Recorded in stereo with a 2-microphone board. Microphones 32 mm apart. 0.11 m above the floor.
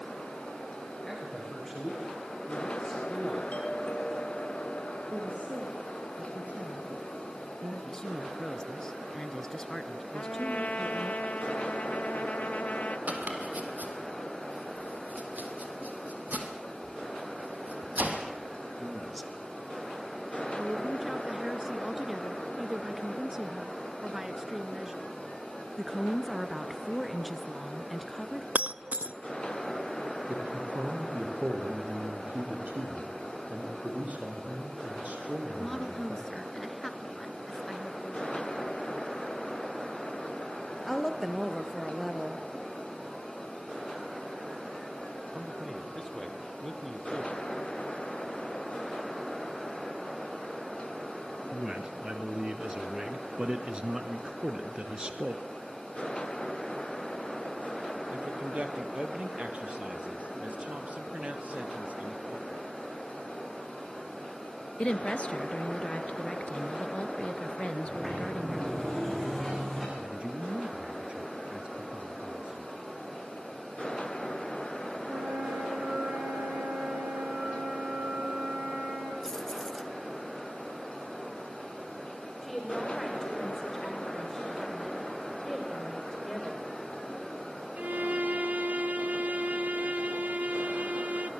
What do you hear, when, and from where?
1.0 s a man speaking: centre (ahead or behind), 7.5 m
3.5 s a doorbell: 50° left (ahead or behind), 5.5 m
5.1 s a woman speaking: 65° right (ahead or behind), 4.5 m
7.8 s a woman speaking: 20° left (ahead or behind), 1.2 m
10.1 s a trumpet: 55° left (ahead or behind), 0.7 m
13.1 s chopping: 55° right (ahead or behind), 3.5 m
18.8 s a man speaking: 5° left (ahead or behind), 2.5 m
20.6 s a woman speaking: 20° right (ahead or behind), 1.2 m
25.8 s a woman speaking: 15° left (ahead or behind), 1.2 m
28.6 s breaking glass: 55° right (ahead or behind), 0.7 m
30.3 s a man speaking: 50° right (ahead or behind), 5 m
35.6 s a woman speaking: 20° left (ahead or behind), 1.5 m
40.9 s a woman speaking: 10° left (ahead or behind), 1.8 m
45.3 s a man speaking: 30° left (ahead or behind), 3.5 m
51.5 s a man speaking: 35° right (ahead or behind), 1.4 m
58.1 s a woman speaking: 40° right (ahead or behind), 2.5 m
64.8 s a woman speaking: 40° left (ahead or behind), 1.3 m
67.8 s a sliding door: 15° left (ahead or behind), 9 m
70.0 s a man speaking: 35° right (ahead or behind), 1.7 m
75.0 s a flute: 65° right (ahead or behind), 7 m
79.2 s keys jangling: 15° left (ahead or behind), 0.9 m
82.4 s a woman speaking: 20° left (ahead or behind), 7 m
87.8 s a violin: 55° right (ahead or behind), 1.2 m